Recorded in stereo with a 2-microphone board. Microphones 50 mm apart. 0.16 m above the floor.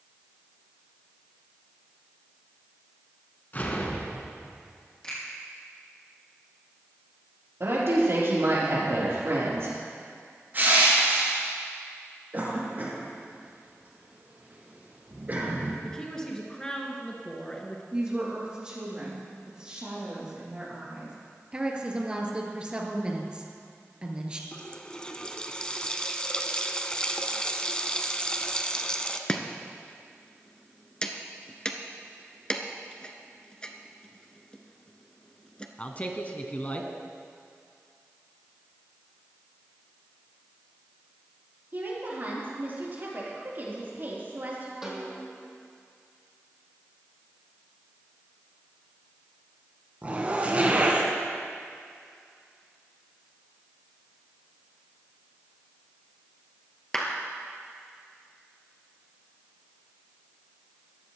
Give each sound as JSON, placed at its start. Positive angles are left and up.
{"t": 3.5, "sound": "an explosion", "side_deg": 40, "distance_m": 2.0}
{"t": 5.0, "sound": "a finger snap", "side_deg": 15, "distance_m": 5.5}
{"t": 7.6, "sound": "a woman speaking", "side_deg": -55, "distance_m": 5.0}
{"t": 10.5, "sound": "crushing", "side_deg": -40, "distance_m": 6.0}
{"t": 12.3, "sound": "a cough", "side_deg": -35, "distance_m": 5.0}
{"t": 15.8, "sound": "a woman speaking", "side_deg": 15, "distance_m": 2.5}
{"t": 17.9, "sound": "a woman speaking", "side_deg": -15, "distance_m": 6.0}
{"t": 21.5, "sound": "a woman speaking", "side_deg": -20, "distance_m": 2.5}
{"t": 24.5, "sound": "a running tap", "side_deg": 20, "distance_m": 0.9}
{"t": 29.3, "sound": "chopping", "side_deg": 20, "distance_m": 1.0}
{"t": 35.8, "sound": "a man speaking", "side_deg": 30, "distance_m": 1.4}
{"t": 41.7, "sound": "a woman speaking", "side_deg": -40, "distance_m": 4.5}
{"t": 44.8, "sound": "a snare drum", "side_deg": -15, "distance_m": 4.0}
{"t": 50.0, "sound": "a zipper", "side_deg": -30, "distance_m": 1.9}
{"t": 56.9, "sound": "a clap", "side_deg": 15, "distance_m": 2.0}